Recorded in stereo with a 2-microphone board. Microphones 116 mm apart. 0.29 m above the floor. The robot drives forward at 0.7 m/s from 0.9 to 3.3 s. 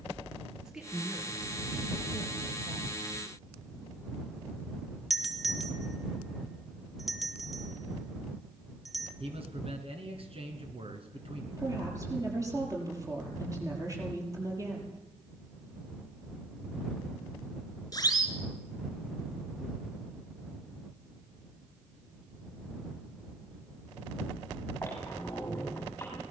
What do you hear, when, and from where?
0.6 s a woman speaking: 5° right (ahead or behind), 5 m
5.1 s a doorbell: centre (ahead or behind), 1.8 m
9.2 s a man speaking: 55° right (ahead or behind), 4 m
11.6 s a woman speaking: 30° right (ahead or behind), 7 m
17.9 s a siren: 30° left (ahead or behind), 4 m
24.8 s a squeak: 20° left (ahead or behind), 6 m